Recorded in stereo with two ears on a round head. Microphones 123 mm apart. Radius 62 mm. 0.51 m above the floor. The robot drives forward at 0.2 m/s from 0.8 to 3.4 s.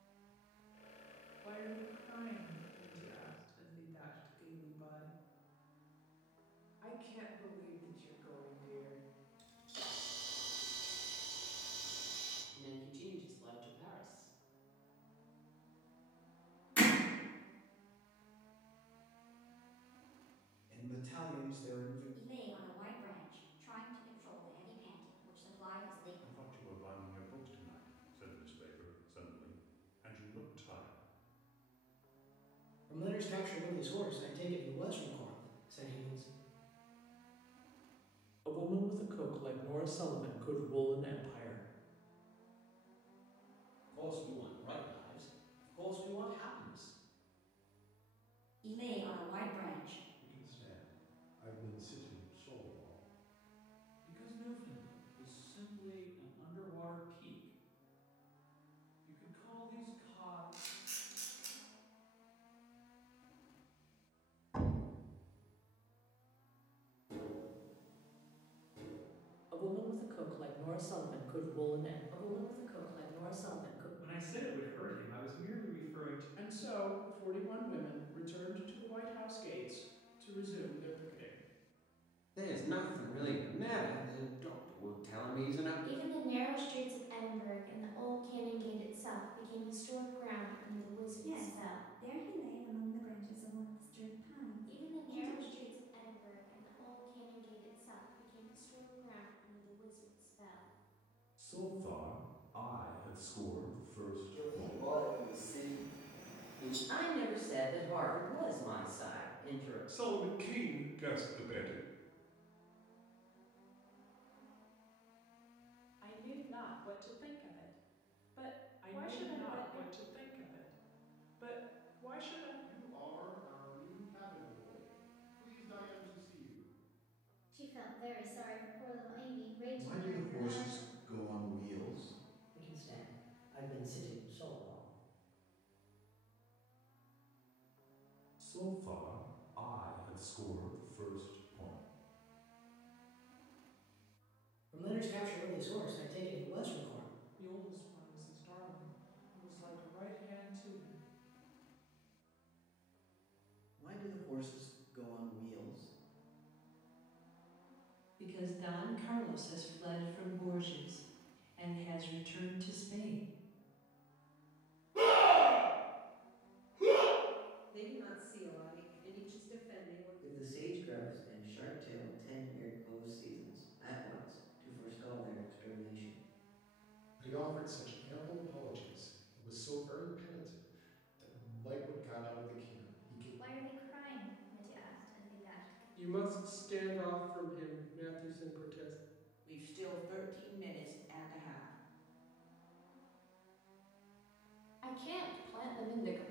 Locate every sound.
1.4 s a woman speaking: 25° left (ahead or behind), 1.0 m
6.8 s a woman speaking: 5° left (ahead or behind), 1.5 m
9.4 s a camera shutter: 55° right (ahead or behind), 0.8 m
12.5 s a woman speaking: 5° right (ahead or behind), 1.4 m
16.8 s hammering: 10° left (ahead or behind), 0.7 m
20.7 s a man speaking: 15° right (ahead or behind), 1.9 m
22.1 s a woman speaking: 20° left (ahead or behind), 1.2 m
26.2 s a man speaking: 5° right (ahead or behind), 1.3 m
32.9 s a man speaking: 10° left (ahead or behind), 0.9 m
38.5 s a woman speaking: 5° right (ahead or behind), 0.9 m
43.9 s a man speaking: 40° left (ahead or behind), 1.9 m
48.6 s a woman speaking: 40° right (ahead or behind), 1.3 m
50.2 s a man speaking: 25° left (ahead or behind), 1.1 m
54.0 s a man speaking: 40° left (ahead or behind), 1.5 m
60.5 s a camera shutter: 20° right (ahead or behind), 0.8 m
64.5 s a thud: centre (ahead or behind), 0.5 m
67.1 s tapping: 25° right (ahead or behind), 1.6 m
69.5 s a woman speaking: centre (ahead or behind), 1.0 m
72.1 s a woman speaking: 5° left (ahead or behind), 1.6 m
74.0 s a man speaking: 30° left (ahead or behind), 1.7 m
76.4 s a woman speaking: 20° left (ahead or behind), 0.8 m
82.4 s a man speaking: 30° left (ahead or behind), 0.9 m
85.8 s a woman speaking: 30° right (ahead or behind), 1.8 m
91.2 s a woman speaking: 50° right (ahead or behind), 1.2 m
94.7 s a woman speaking: 30° left (ahead or behind), 0.8 m
101.4 s a man speaking: 25° right (ahead or behind), 1.3 m
104.3 s a man speaking: 5° left (ahead or behind), 2.0 m
106.9 s a woman speaking: 10° left (ahead or behind), 1.3 m
109.9 s a man speaking: 10° right (ahead or behind), 1.1 m
116.0 s a woman speaking: 20° left (ahead or behind), 0.7 m
118.8 s a woman speaking: 5° right (ahead or behind), 1.0 m
122.6 s a man speaking: 10° left (ahead or behind), 1.3 m
127.5 s a woman speaking: 20° right (ahead or behind), 0.8 m
129.8 s a man speaking: 30° right (ahead or behind), 1.7 m
132.6 s a man speaking: 40° left (ahead or behind), 1.7 m
138.4 s a man speaking: 25° right (ahead or behind), 1.0 m
144.7 s a man speaking: 20° right (ahead or behind), 1.6 m
147.4 s a woman speaking: 20° left (ahead or behind), 0.8 m
153.8 s a man speaking: 10° left (ahead or behind), 0.9 m
158.2 s a woman speaking: 30° right (ahead or behind), 1.4 m
164.9 s a scream: 10° right (ahead or behind), 1.9 m
167.7 s a woman speaking: 15° right (ahead or behind), 1.2 m
170.2 s a man speaking: 20° left (ahead or behind), 1.3 m
177.2 s a man speaking: 5° left (ahead or behind), 1.4 m
183.4 s a woman speaking: 20° left (ahead or behind), 1.5 m
185.9 s a woman speaking: centre (ahead or behind), 1.0 m
189.4 s a woman speaking: 35° right (ahead or behind), 1.1 m
194.8 s a woman speaking: 15° left (ahead or behind), 0.7 m